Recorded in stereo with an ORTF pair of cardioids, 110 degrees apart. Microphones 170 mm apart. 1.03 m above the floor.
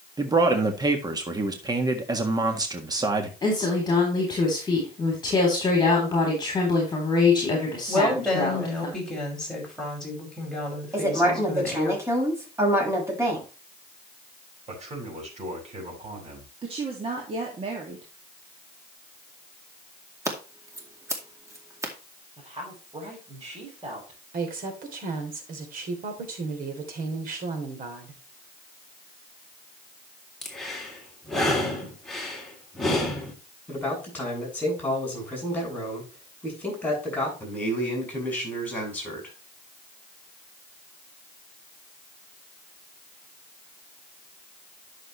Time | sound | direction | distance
0.2 | a man speaking | 25° right | 1.7 m
3.4 | a woman speaking | 25° left | 3.5 m
7.9 | a woman speaking | 5° left | 6 m
10.9 | a woman speaking | 15° right | 6.5 m
14.7 | a man speaking | 40° right | 6 m
16.6 | a woman speaking | 35° right | 2 m
20.2 | scissors | 15° right | 2.5 m
22.4 | a woman speaking | 30° right | 5.5 m
24.3 | a woman speaking | 55° right | 3 m
30.4 | breathing | straight ahead | 3 m
33.7 | a man speaking | 10° left | 8.5 m
37.4 | a man speaking | 10° left | 7 m